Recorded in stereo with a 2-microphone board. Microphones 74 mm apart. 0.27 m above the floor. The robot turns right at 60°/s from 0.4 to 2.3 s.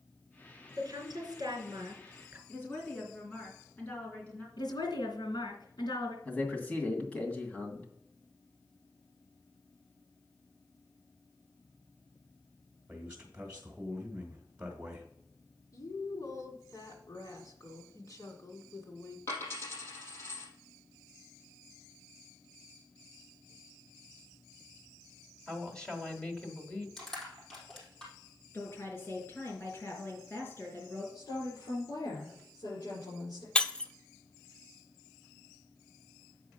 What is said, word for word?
The Countess Danmark. It is worthy of remark, and Oliver did not. It is worthy of remark, and Oliver. As they proceeded, Genji hummed. I used to pass the whole evening that way. You old fat rascal, he chuckled with a wink. How shall I make him believe? Don't try to save time by traveling faster than rope. Started from where? Said a gentleman.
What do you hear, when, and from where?
0.8 s a woman speaking: 115° right, 3.5 m; by 2.4 s 25° right, 3.5 m
2.5 s a woman speaking: 20° left (ahead or behind), 3.5 m
4.6 s a woman speaking: 70° left (ahead or behind), 3 m
6.2 s a man speaking: 20° left (ahead or behind), 2 m
12.9 s a man speaking: 20° right (ahead or behind), 1.5 m
15.7 s a woman speaking: 50° left (ahead or behind), 2.5 m
19.3 s a dropped coin: 35° left (ahead or behind), 4.5 m
25.5 s a woman speaking: 10° left (ahead or behind), 1.3 m
27.0 s crushing: 5° left (ahead or behind), 3.5 m
28.5 s a woman speaking: 30° left (ahead or behind), 4.5 m
31.1 s a woman speaking: 55° left (ahead or behind), 5 m
33.5 s breaking glass: 15° left (ahead or behind), 0.6 m